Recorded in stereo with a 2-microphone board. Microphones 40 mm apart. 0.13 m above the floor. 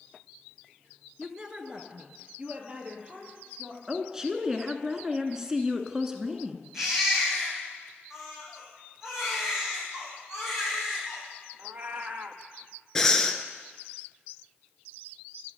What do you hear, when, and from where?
1.2 s a woman speaking: 15° right (ahead or behind), 1.4 m; by 3.8 s 30° right (ahead or behind), 4 m
3.9 s a woman speaking: 15° right (ahead or behind), 1.3 m
6.7 s a baby crying: 10° right (ahead or behind), 5.5 m
11.6 s a cat meowing: 50° right (ahead or behind), 1.5 m
12.9 s breathing: 10° left (ahead or behind), 0.9 m